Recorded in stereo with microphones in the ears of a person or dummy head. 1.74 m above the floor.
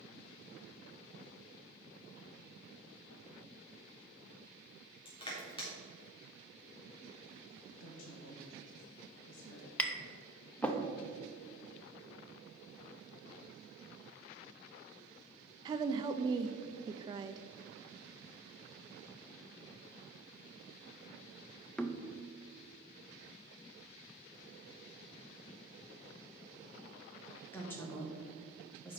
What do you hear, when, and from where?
5.0 s crushing: 30° left (ahead or behind), 2.5 m
7.8 s a woman speaking: 70° left (ahead or behind), 1.4 m
9.8 s tapping: 10° left (ahead or behind), 0.9 m
15.7 s a woman speaking: 25° right (ahead or behind), 0.6 m
21.8 s knocking: 5° left (ahead or behind), 0.5 m
27.5 s a woman speaking: 15° left (ahead or behind), 1.6 m